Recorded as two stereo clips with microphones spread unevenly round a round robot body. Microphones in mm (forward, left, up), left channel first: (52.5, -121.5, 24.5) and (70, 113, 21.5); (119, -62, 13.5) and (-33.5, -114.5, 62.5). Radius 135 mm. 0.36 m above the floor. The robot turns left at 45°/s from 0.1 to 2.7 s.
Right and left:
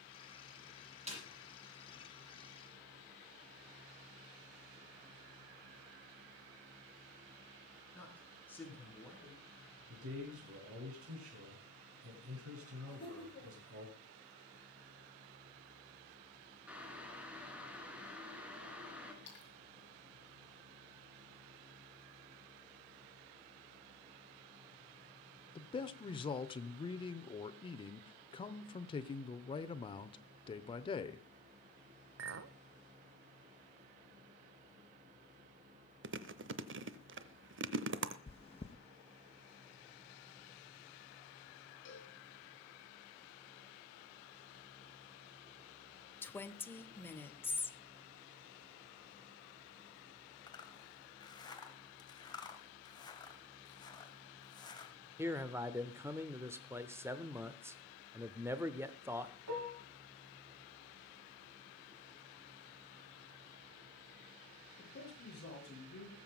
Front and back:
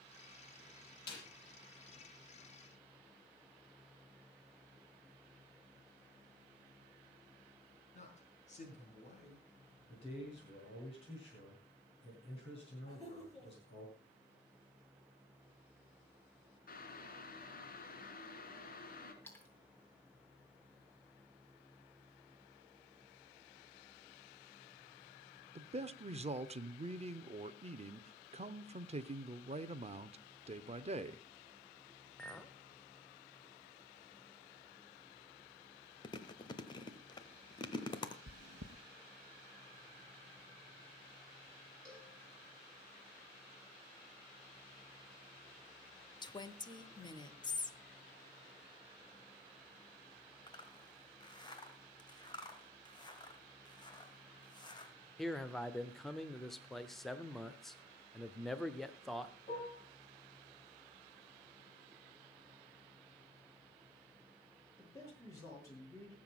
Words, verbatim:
It The days were always too short, and interest in our work was all. The best results in reading or eating come from taking the right amount day by day. Twenty minutes. Here have I been coming to this place seven months and have never yet thought. The best result in reading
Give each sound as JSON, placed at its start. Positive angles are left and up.
{"t": 1.1, "sound": "a snare drum", "azimuth_deg": 25, "distance_m": 7.5}
{"t": 7.9, "sound": "a man speaking", "azimuth_deg": -15, "distance_m": 5.5}
{"t": 9.9, "sound": "a man speaking", "azimuth_deg": 70, "distance_m": 4.5}
{"t": 12.9, "sound": "laughter", "azimuth_deg": -45, "distance_m": 9.0}
{"t": 16.7, "sound": "boiling", "azimuth_deg": 0, "distance_m": 2.5}
{"t": 19.2, "sound": "a splash", "azimuth_deg": -55, "distance_m": 5.0}
{"t": 25.6, "sound": "a man speaking", "azimuth_deg": -130, "distance_m": 0.8}
{"t": 32.2, "sound": "a clink", "azimuth_deg": 95, "distance_m": 0.7}
{"t": 36.0, "sound": "chewing", "azimuth_deg": 65, "distance_m": 0.9}
{"t": 38.3, "sound": "chewing", "azimuth_deg": -165, "distance_m": 0.9}
{"t": 41.9, "sound": "a cowbell", "azimuth_deg": -65, "distance_m": 6.0}
{"t": 46.2, "sound": "a woman speaking", "azimuth_deg": -15, "distance_m": 1.4}
{"t": 50.5, "sound": "a zipper", "azimuth_deg": -25, "distance_m": 2.5}
{"t": 55.2, "sound": "a man speaking", "azimuth_deg": 30, "distance_m": 0.8}
{"t": 59.5, "sound": "dishes clattering", "azimuth_deg": 85, "distance_m": 6.0}
{"t": 64.8, "sound": "a man speaking", "azimuth_deg": -50, "distance_m": 9.5}